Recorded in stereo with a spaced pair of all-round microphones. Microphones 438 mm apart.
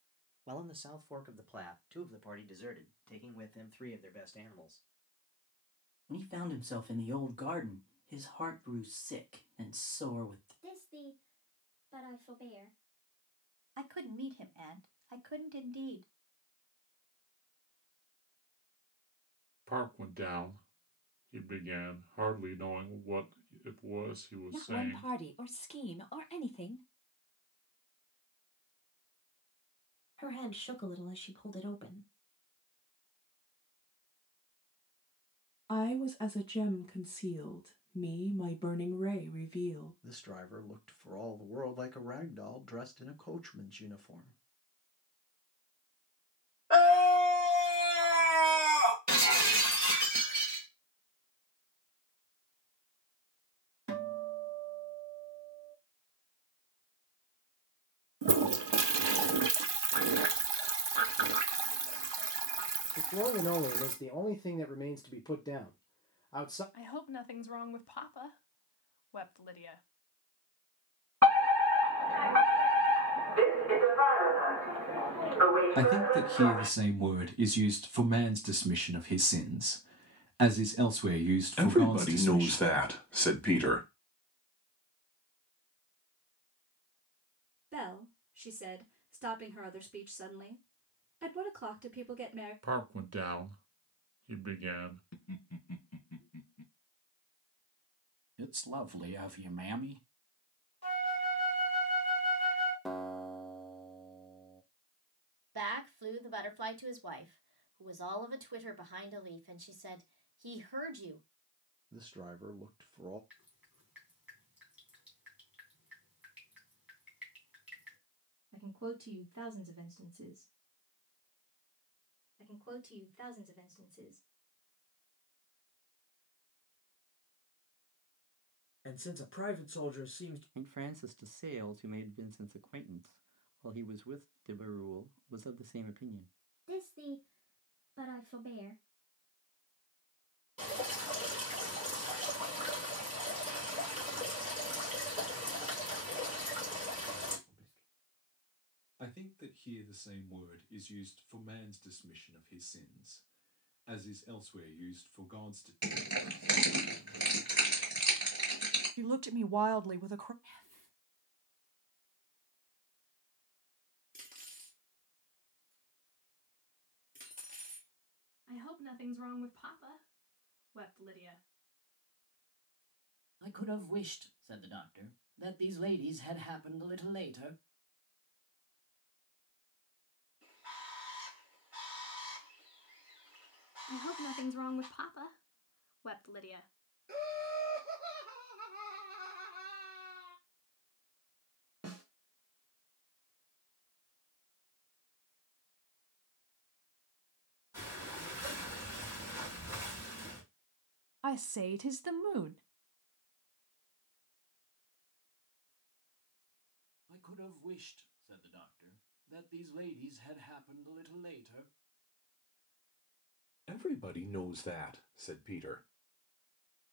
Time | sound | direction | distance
0.5 | a man speaking | 15° right (ahead or behind) | 0.8 m
6.1 | a man speaking | 15° right (ahead or behind) | 3.5 m
10.6 | a woman speaking | 20° right (ahead or behind) | 2.5 m
13.8 | a woman speaking | 70° right (ahead or behind) | 1.0 m
19.7 | a man speaking | 20° right (ahead or behind) | 1.5 m
24.5 | a woman speaking | 15° left (ahead or behind) | 1.1 m
30.2 | a woman speaking | 15° left (ahead or behind) | 1.5 m
35.7 | a woman speaking | 10° left (ahead or behind) | 2 m
40.0 | a man speaking | centre (ahead or behind) | 1.5 m
46.7 | a scream | 10° right (ahead or behind) | 3 m
49.1 | breaking glass | 20° right (ahead or behind) | 3.5 m
53.9 | a guitar | 50° right (ahead or behind) | 1.6 m
58.2 | a toilet flushing | 70° right (ahead or behind) | 0.6 m
63.0 | a man speaking | 10° left (ahead or behind) | 0.8 m
66.7 | a woman speaking | 65° left (ahead or behind) | 0.6 m
71.2 | a fire alarm | 35° right (ahead or behind) | 2.5 m
75.8 | a man speaking | 55° right (ahead or behind) | 1.5 m
81.6 | a man speaking | 5° left (ahead or behind) | 1.6 m
87.7 | a woman speaking | 25° right (ahead or behind) | 4 m
92.6 | a man speaking | 35° right (ahead or behind) | 0.8 m
95.1 | laughter | 35° left (ahead or behind) | 1.0 m
98.4 | a man speaking | 60° right (ahead or behind) | 0.9 m
100.8 | a flute | 25° right (ahead or behind) | 3 m
102.8 | a guitar | centre (ahead or behind) | 0.5 m
105.5 | a woman speaking | 55° right (ahead or behind) | 1.0 m
111.9 | a man speaking | 10° right (ahead or behind) | 0.5 m
113.3 | dripping | 5° right (ahead or behind) | 3 m
118.5 | a woman speaking | 40° right (ahead or behind) | 1.3 m
122.4 | a woman speaking | centre (ahead or behind) | 4 m
128.8 | a man speaking | 30° left (ahead or behind) | 0.9 m
130.6 | a man speaking | 45° right (ahead or behind) | 0.6 m
136.7 | a woman speaking | 35° right (ahead or behind) | 1.0 m
140.6 | dripping | 15° right (ahead or behind) | 4 m
147.5 | whispering | 10° right (ahead or behind) | 0.8 m
149.0 | a man speaking | 20° right (ahead or behind) | 3 m
155.8 | crushing | 35° right (ahead or behind) | 2.0 m
159.0 | a woman speaking | 65° right (ahead or behind) | 0.6 m
160.4 | whispering | 20° right (ahead or behind) | 3.5 m
164.1 | cutlery clinking | 20° right (ahead or behind) | 1.9 m
168.5 | a woman speaking | 30° right (ahead or behind) | 3 m
173.4 | a man speaking | 80° right | 1.0 m
180.4 | a bird | 5° right (ahead or behind) | 3 m
183.9 | a woman speaking | 35° left (ahead or behind) | 0.5 m
187.1 | laughter | 20° right (ahead or behind) | 1.1 m
191.8 | a snare drum | 35° right (ahead or behind) | 1.2 m
197.7 | breathing | 5° right (ahead or behind) | 3.5 m
201.2 | a woman speaking | 55° right (ahead or behind) | 0.5 m
207.1 | a man speaking | 70° right (ahead or behind) | 1.1 m
213.7 | a man speaking | 20° left (ahead or behind) | 0.6 m